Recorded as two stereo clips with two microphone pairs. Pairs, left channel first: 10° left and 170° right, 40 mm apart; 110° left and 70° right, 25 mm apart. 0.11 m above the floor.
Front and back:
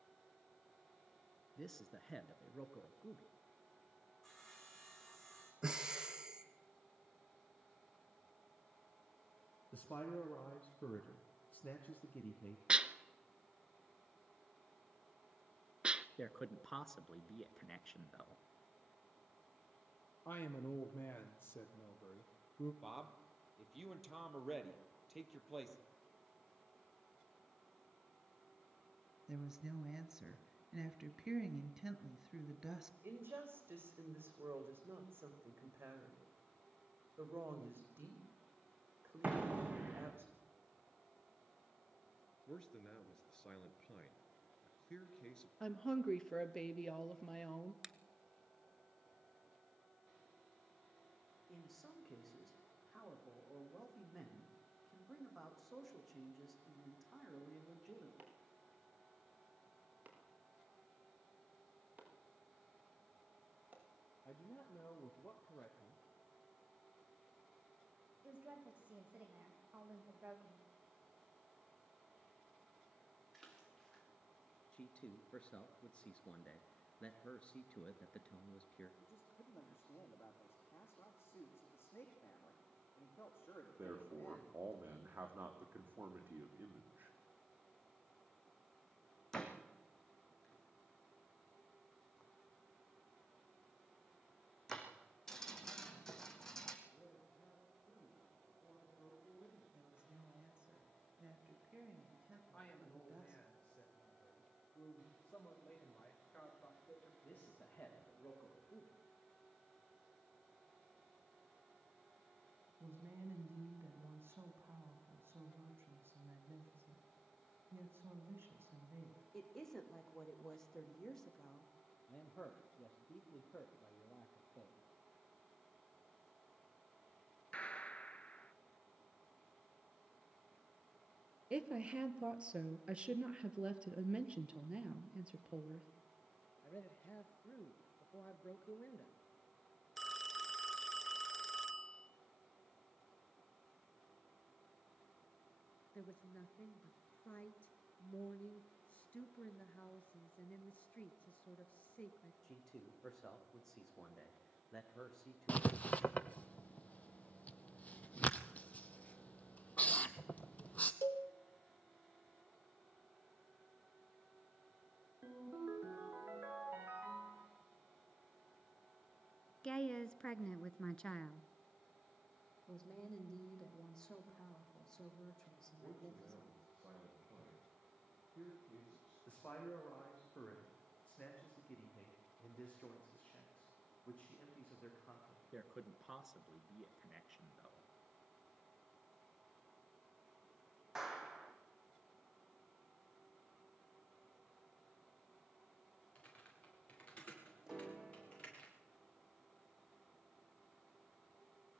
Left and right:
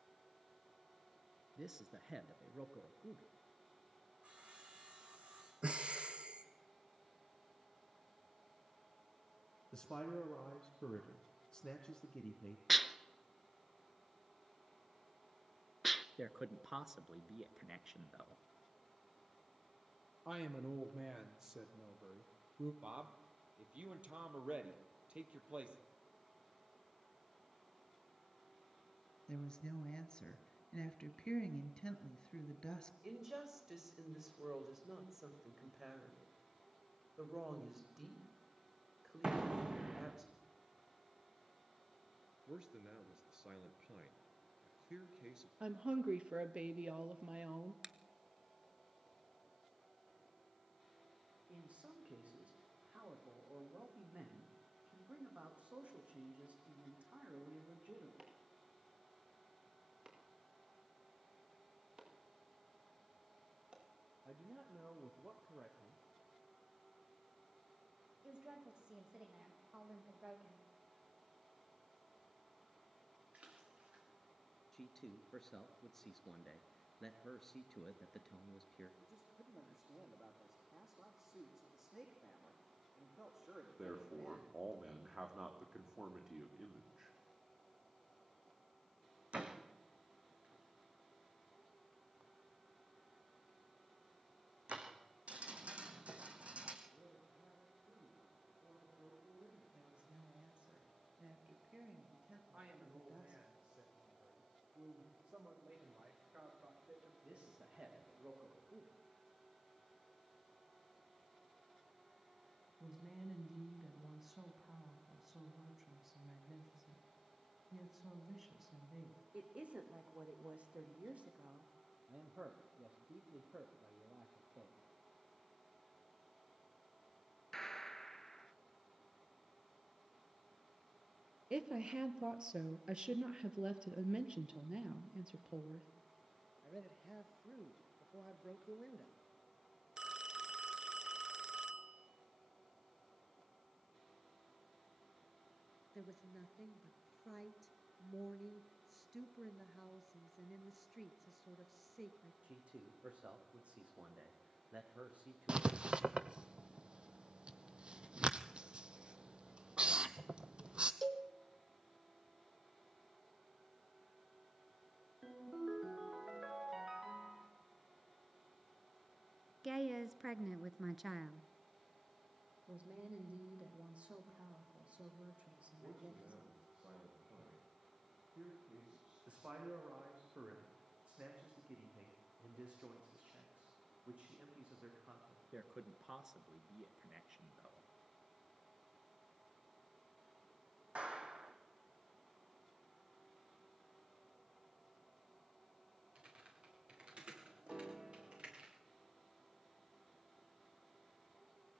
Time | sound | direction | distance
1.6 | a man speaking | 50° right | 1.1 m
4.2 | sawing | 70° right | 6.5 m
5.6 | breathing | 100° right | 2 m
9.7 | a man speaking | 60° left | 3.5 m
12.7 | dishes clattering | 160° right | 0.8 m
16.2 | a man speaking | 45° right | 1.1 m
20.2 | a man speaking | 5° right | 2.5 m
22.8 | a man speaking | 80° right | 3.5 m
29.3 | a woman speaking | 115° left | 1.8 m
33.0 | a woman speaking | 145° right | 5.5 m
39.2 | an explosion | 115° right | 6.5 m
42.5 | a man speaking | 50° right | 2.0 m
45.6 | a woman speaking | 60° right | 1.9 m
47.8 | a finger snap | 95° right | 1.1 m
51.5 | a man speaking | 80° right | 7 m
58.2 | chopping | 120° right | 7.5 m
64.2 | a man speaking | 30° right | 3 m
68.2 | a woman speaking | 115° right | 6 m
73.3 | a splash | 70° right | 7 m
74.7 | a man speaking | 40° left | 1.7 m
79.0 | a man speaking | 5° right | 5.5 m
83.8 | a man speaking | 135° right | 5 m
89.3 | a door slam | 65° right | 5 m
95.3 | dripping | 65° right | 3.5 m
96.9 | a man speaking | 85° right | 9 m
99.7 | a woman speaking | 105° right | 7.5 m
102.5 | a man speaking | 50° right | 9.5 m
107.2 | a man speaking | 40° right | 10 m
112.8 | a woman speaking | 150° right | 5 m
119.3 | a woman speaking | 65° right | 4.5 m
122.1 | a man speaking | 50° right | 4 m
127.5 | a gunshot | 45° left | 1.1 m
131.5 | a woman speaking | 110° right | 2.5 m
136.6 | a man speaking | 15° left | 2.5 m
140.0 | a phone ringing | 70° right | 0.9 m
145.9 | a woman speaking | 10° left | 2 m
152.4 | a man speaking | 65° right | 5.5 m
155.5 | writing | 40° right | 1.2 m
161.0 | a cowbell | 25° left | 2 m
165.2 | a ringtone | 150° right | 8.5 m
169.6 | a woman speaking | 5° right | 1.1 m
172.7 | a woman speaking | 65° right | 5 m
175.8 | a man speaking | 110° right | 8.5 m
179.3 | a man speaking | 45° right | 7 m
185.5 | a man speaking | 95° right | 1.8 m
190.9 | a clap | 90° right | 4 m
196.2 | typing on a keyboard | 45° right | 9.5 m
197.7 | a piano | 100° right | 5.5 m